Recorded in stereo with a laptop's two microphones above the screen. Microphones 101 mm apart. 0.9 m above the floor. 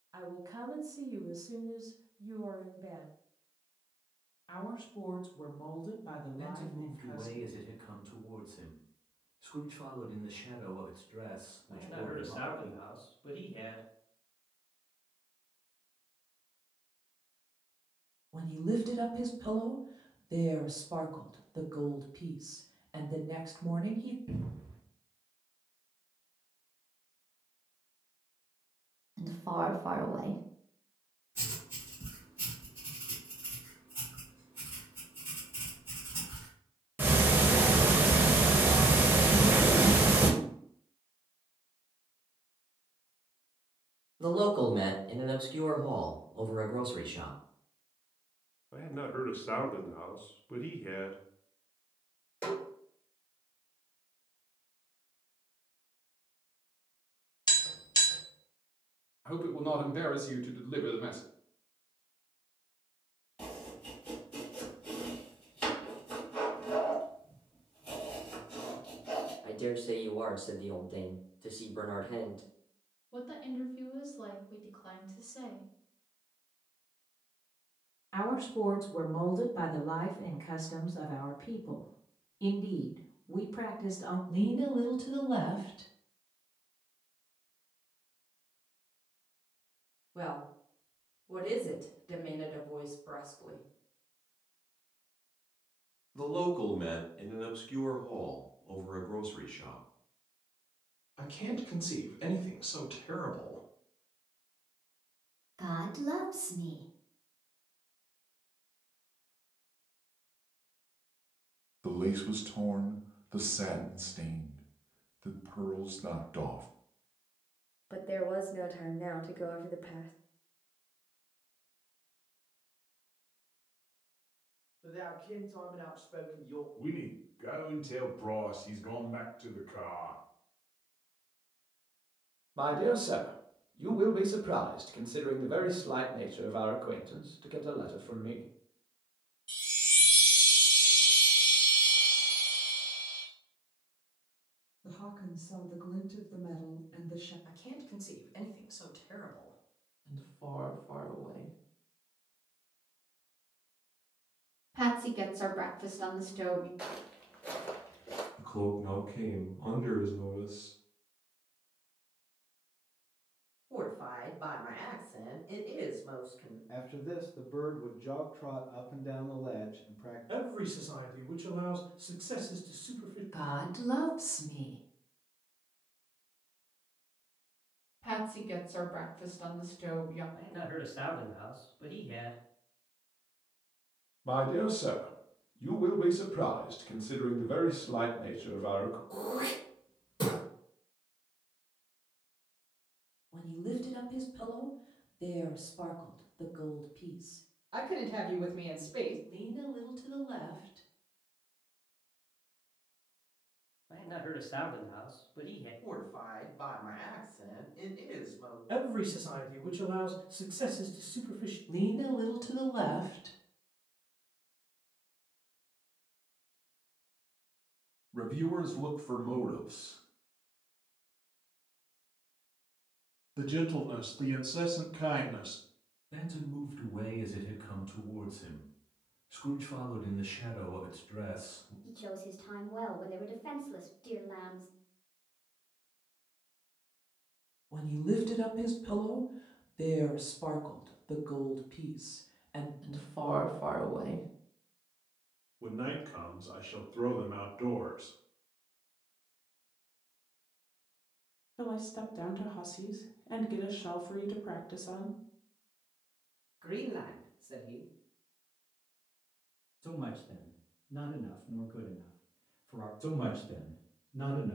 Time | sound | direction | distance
0.1 | a woman speaking | 35° right (ahead or behind) | 0.6 m
4.5 | a woman speaking | 50° left (ahead or behind) | 0.6 m
6.4 | a man speaking | 45° right (ahead or behind) | 0.8 m
11.7 | a man speaking | 65° left (ahead or behind) | 0.9 m
18.3 | a woman speaking | 40° right (ahead or behind) | 0.7 m
24.3 | a cupboard door | 40° right (ahead or behind) | 0.9 m
29.2 | a woman speaking | 30° right (ahead or behind) | 0.6 m
31.4 | writing | 20° right (ahead or behind) | 0.9 m
37.0 | ticking | 20° right (ahead or behind) | 0.5 m
44.2 | a man speaking | 50° right (ahead or behind) | 0.7 m
48.7 | a man speaking | 20° left (ahead or behind) | 0.5 m
52.4 | a snare drum | 15° left (ahead or behind) | 1.2 m
57.5 | tapping | 45° left (ahead or behind) | 0.7 m
59.2 | a man speaking | 20° left (ahead or behind) | 0.6 m
63.4 | chopping | 10° left (ahead or behind) | 1.5 m
69.4 | a man speaking | 55° left (ahead or behind) | 1.1 m
73.1 | a woman speaking | 40° left (ahead or behind) | 1.2 m
78.1 | a woman speaking | 35° left (ahead or behind) | 0.8 m
84.3 | a woman speaking | 55° left (ahead or behind) | 1.2 m
90.2 | a woman speaking | 10° right (ahead or behind) | 0.8 m
96.2 | a man speaking | 10° left (ahead or behind) | 0.7 m
101.2 | a woman speaking | 70° left (ahead or behind) | 1.4 m
105.6 | a woman speaking | 35° right (ahead or behind) | 0.6 m
111.8 | a man speaking | 20° right (ahead or behind) | 0.6 m
117.9 | a woman speaking | 20° left (ahead or behind) | 0.6 m
124.8 | a man speaking | 5° right (ahead or behind) | 1.0 m
126.8 | a man speaking | 65° left (ahead or behind) | 1.4 m
132.6 | a man speaking | 50° right (ahead or behind) | 0.7 m
139.5 | a chime | 45° left (ahead or behind) | 1.2 m
144.8 | a woman speaking | 50° left (ahead or behind) | 0.8 m
147.4 | a woman speaking | 35° left (ahead or behind) | 1.0 m
150.1 | a woman speaking | 50° left (ahead or behind) | 1.3 m
154.7 | a woman speaking | 25° right (ahead or behind) | 0.7 m
156.8 | footsteps | 10° right (ahead or behind) | 0.9 m
158.4 | a man speaking | 40° left (ahead or behind) | 1.5 m
163.7 | a woman speaking | 20° right (ahead or behind) | 1.0 m
166.7 | a man speaking | 30° left (ahead or behind) | 0.6 m
170.3 | a man speaking | 60° right (ahead or behind) | 0.7 m
173.3 | a woman speaking | 25° left (ahead or behind) | 0.5 m
178.0 | a woman speaking | 65° left (ahead or behind) | 1.6 m
180.3 | a man speaking | 65° left (ahead or behind) | 1.8 m
184.2 | a man speaking | 70° left (ahead or behind) | 0.7 m
189.1 | throat clearing | 50° left (ahead or behind) | 1.1 m
193.3 | a woman speaking | 70° left (ahead or behind) | 1.5 m
197.7 | a woman speaking | 55° right (ahead or behind) | 0.8 m
199.3 | a woman speaking | 60° left (ahead or behind) | 1.7 m
203.9 | a man speaking | 45° left (ahead or behind) | 0.6 m
205.8 | a woman speaking | 55° left (ahead or behind) | 1.5 m
208.7 | a man speaking | 55° right (ahead or behind) | 0.9 m
211.7 | a woman speaking | 35° left (ahead or behind) | 0.6 m
218.1 | a man speaking | 10° left (ahead or behind) | 0.8 m
223.4 | a man speaking | 55° right (ahead or behind) | 0.6 m
226.1 | a man speaking | 60° left (ahead or behind) | 1.5 m
231.8 | a woman speaking | 45° left (ahead or behind) | 1.0 m
237.7 | a woman speaking | 20° left (ahead or behind) | 1.1 m
242.8 | a woman speaking | 5° right (ahead or behind) | 0.7 m
245.6 | a man speaking | 35° right (ahead or behind) | 0.6 m
251.6 | a woman speaking | 45° left (ahead or behind) | 0.7 m
256.6 | a man speaking | 45° right (ahead or behind) | 1.0 m
259.8 | a man speaking | 50° left (ahead or behind) | 1.3 m
263.0 | a man speaking | 30° left (ahead or behind) | 1.2 m